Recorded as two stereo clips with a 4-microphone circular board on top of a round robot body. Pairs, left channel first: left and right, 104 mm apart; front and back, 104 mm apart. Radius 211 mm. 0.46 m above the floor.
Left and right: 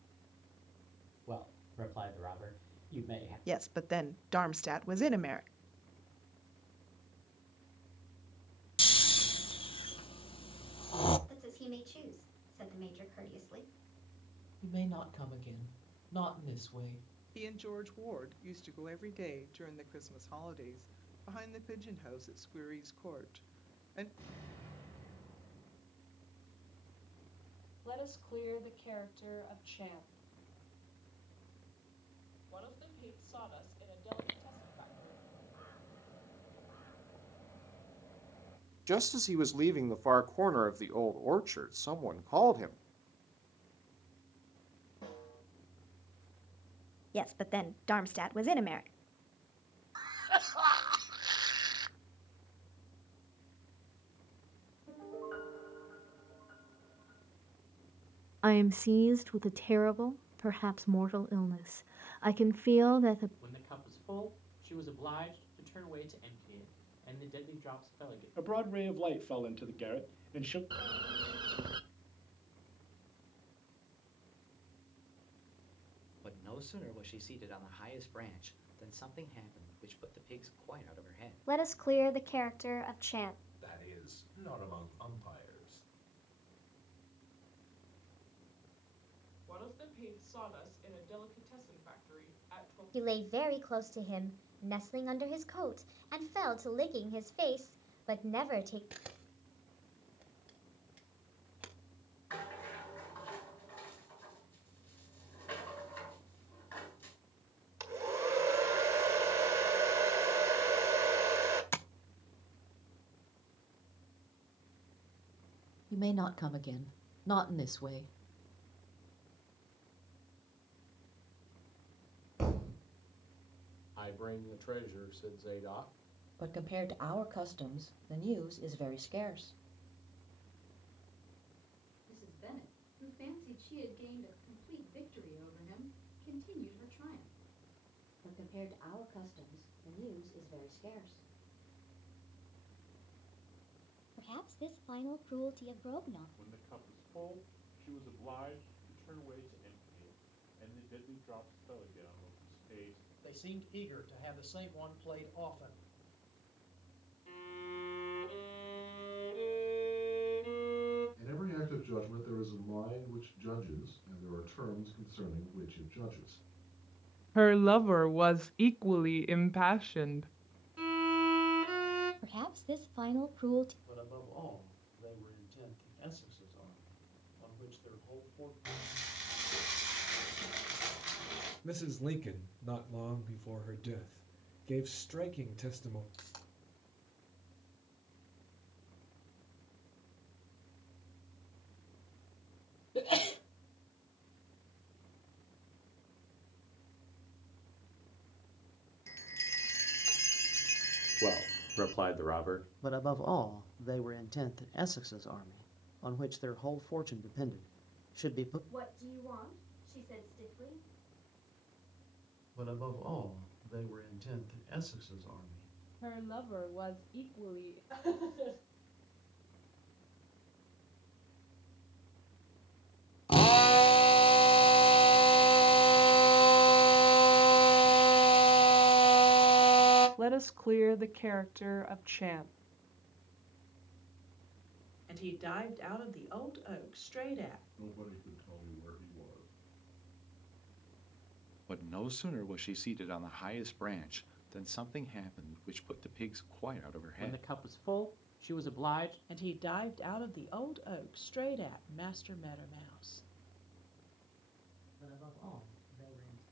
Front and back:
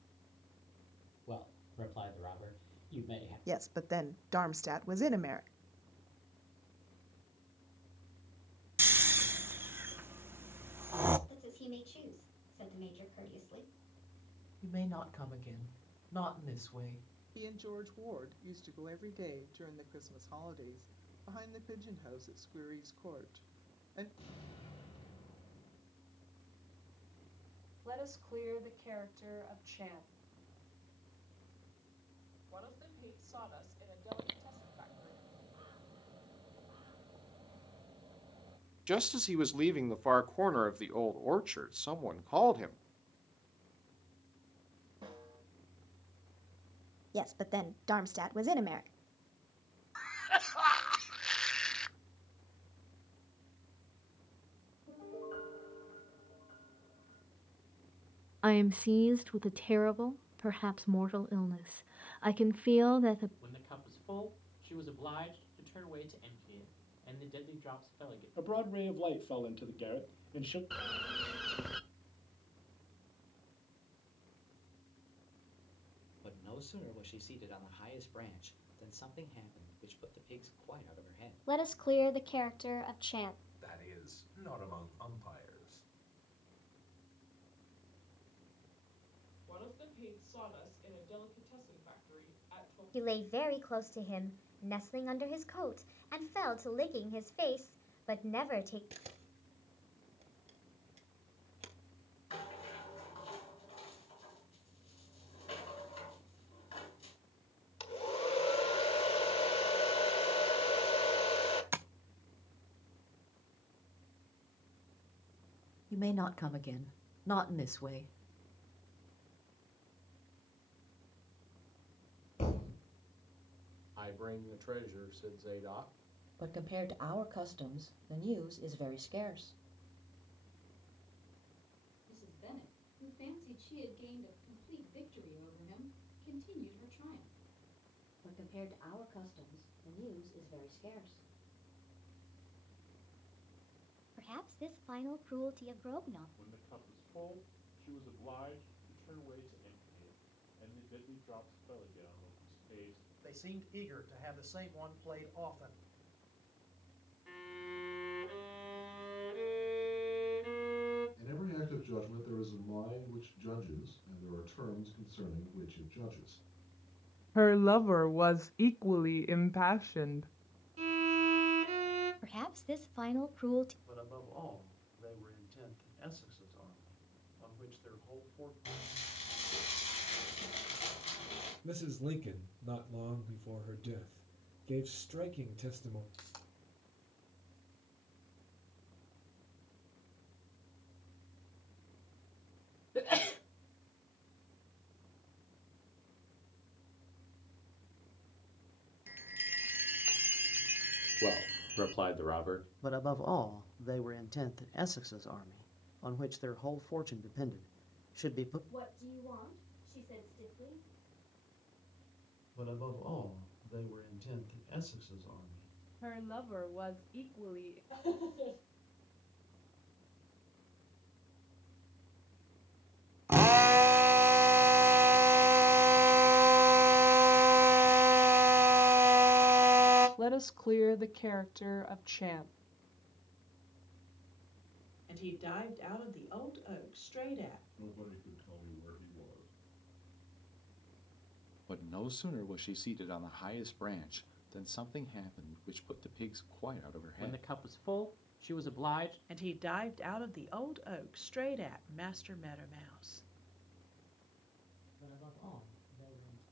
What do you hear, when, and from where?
1.3 s a man speaking: 20° right, 5.5 m
3.5 s a woman speaking: 165° right, 0.7 m
8.8 s snoring: 110° left, 0.9 m
11.3 s a woman speaking: straight ahead, 9 m
14.6 s a woman speaking: 70° left, 3 m
17.4 s a woman speaking: 175° right, 1.5 m
24.2 s an explosion: 20° left, 6.5 m
27.9 s a woman speaking: 120° left, 4 m
32.5 s a woman speaking: 125° left, 5.5 m
34.1 s breathing: 150° left, 0.9 m
38.9 s a man speaking: 105° right, 1.0 m
45.0 s a snare drum: 135° left, 4.5 m
47.1 s a woman speaking: 160° left, 0.9 m
50.0 s a cough: 80° right, 0.8 m
54.9 s a piano: 5° right, 7.5 m
58.4 s a woman speaking: 125° right, 0.7 m
63.4 s a man speaking: 40° left, 4 m
68.4 s a man speaking: 15° left, 2 m
70.7 s a bird: 90° right, 1.1 m
76.2 s a man speaking: 15° left, 2 m
81.5 s a woman speaking: 30° left, 1.2 m
83.6 s a man speaking: 55° left, 4.5 m
89.5 s a woman speaking: 5° left, 7.5 m
92.9 s a woman speaking: 50° right, 1.5 m
98.9 s a camera shutter: 165° right, 0.5 m
102.3 s a rattle: 20° left, 9 m
107.8 s a hair dryer: 25° right, 1.6 m
111.7 s tapping: 135° left, 0.9 m
115.9 s a woman speaking: 60° left, 1.5 m
122.4 s a thud: straight ahead, 7 m
124.0 s a man speaking: 135° left, 3 m
126.4 s a woman speaking: 145° right, 1.2 m
132.1 s a woman speaking: 15° left, 10 m
138.2 s a woman speaking: 35° left, 2.5 m
144.2 s a woman speaking: 100° left, 1.4 m
146.4 s a man speaking: 20° left, 2.5 m
153.2 s a man speaking: 115° left, 3.5 m
157.3 s a violin: 95° left, 3 m
161.2 s a man speaking: 25° left, 6 m
167.3 s a woman speaking: 15° left, 0.7 m
170.8 s a violin: 165° right, 1.2 m
172.2 s a woman speaking: 80° right, 1.2 m
173.8 s a man speaking: 80° left, 4 m
178.7 s dishes clattering: 10° right, 7.5 m
181.6 s a man speaking: 175° right, 3.5 m
186.1 s a pop: 45° left, 3.5 m
192.9 s a sneeze: 70° left, 1.9 m
199.1 s a chime: 125° left, 1.0 m
201.2 s a man speaking: 35° left, 1.6 m
202.8 s a man speaking: 50° left, 1.0 m
208.7 s a woman speaking: straight ahead, 9 m
212.6 s a man speaking: straight ahead, 5.5 m
216.0 s a woman speaking: 70° left, 1.6 m
217.9 s laughter: 5° left, 8.5 m
223.3 s a drill: 115° left, 1.5 m
230.2 s a woman speaking: 25° right, 0.9 m
235.1 s a woman speaking: straight ahead, 4 m
237.8 s a man speaking: 25° left, 6.5 m
241.7 s a man speaking: 15° left, 1.2 m
247.2 s a man speaking: 45° left, 1.2 m
249.3 s a woman speaking: 100° left, 1.5 m
255.0 s a man speaking: 5° right, 8.5 m